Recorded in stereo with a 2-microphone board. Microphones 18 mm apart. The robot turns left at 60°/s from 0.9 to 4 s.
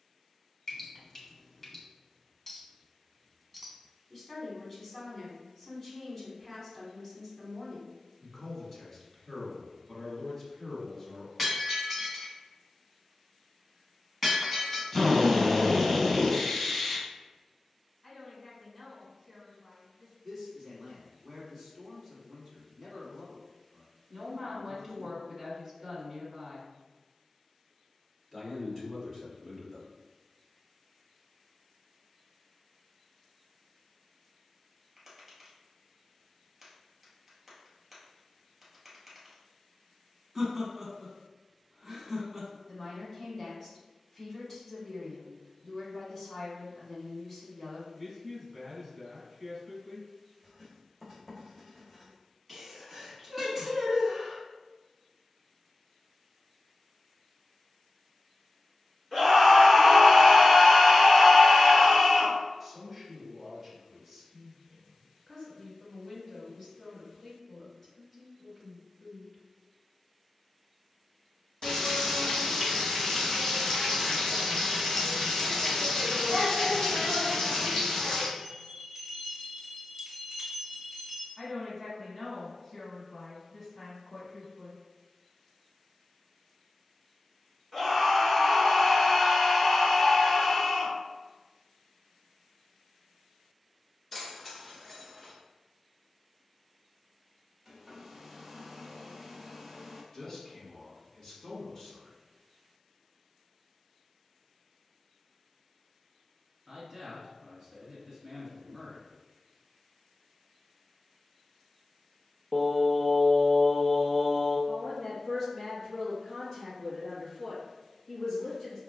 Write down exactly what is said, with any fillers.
She started when she saw him. Some change had passed on him since the morning. You call the text a parable, but our Lord's parables are... I don't exactly know, Pharaoh's wife. This... this is a land where the storms of winter never blowed, but... No man went to work without his gun nearby. Diane and two others have eluded them. The miner came next, fevered to delirium, lured by the siren of an elusive yellow... Is he as bad as that? She asked quickly. Sociologically speaking. Presently from a window was thrown a plateful of tempting-looking food. I don't exactly know, Cyril replied, this time quite truthfully. Dust came off his photo sign. I doubt, I said, if this man has been murdered. Following that first mad thrill of contact with it underfoot, he was lifted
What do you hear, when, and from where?
0.7 s dripping: 20° left (ahead or behind), 1.1 m; by 1.9 s 10° left (ahead or behind), 1.1 m
2.5 s a clink: 20° left (ahead or behind), 0.6 m; by 3.8 s 5° right (ahead or behind), 0.6 m
4.1 s a woman speaking: 20° left (ahead or behind), 1.0 m
8.2 s a man speaking: 15° left (ahead or behind), 1.1 m
11.4 s breaking glass: 5° right (ahead or behind), 1.9 m
14.9 s a drill: 20° left (ahead or behind), 1.2 m
18.0 s a woman speaking: 15° left (ahead or behind), 1.5 m
20.2 s a man speaking: centre (ahead or behind), 1.5 m
24.1 s a woman speaking: 20° right (ahead or behind), 1.3 m
28.3 s a man speaking: 10° left (ahead or behind), 1.9 m
35.0 s tapping: 5° right (ahead or behind), 1.6 m
40.4 s laughter: 20° right (ahead or behind), 1.0 m
42.7 s a woman speaking: 30° left (ahead or behind), 1.3 m
47.9 s a man speaking: 10° right (ahead or behind), 1.1 m
50.4 s writing: 5° left (ahead or behind), 1.8 m
52.5 s a sneeze: 10° left (ahead or behind), 1.2 m
59.1 s a scream: 30° left (ahead or behind), 1.9 m
62.6 s a man speaking: 15° right (ahead or behind), 1.6 m
65.3 s a woman speaking: 20° left (ahead or behind), 1.7 m
71.6 s frying: 40° left (ahead or behind), 1.7 m
78.4 s a bell: 35° right (ahead or behind), 1.4 m
81.4 s a woman speaking: 10° left (ahead or behind), 1.0 m
87.7 s a scream: 15° left (ahead or behind), 1.1 m
94.1 s keys jangling: 10° left (ahead or behind), 1.3 m
97.7 s a hair dryer: 15° right (ahead or behind), 0.8 m
100.1 s a man speaking: 25° left (ahead or behind), 1.4 m
106.7 s a man speaking: 15° right (ahead or behind), 1.7 m
112.5 s singing: 5° left (ahead or behind), 0.8 m
114.7 s a woman speaking: 30° left (ahead or behind), 1.9 m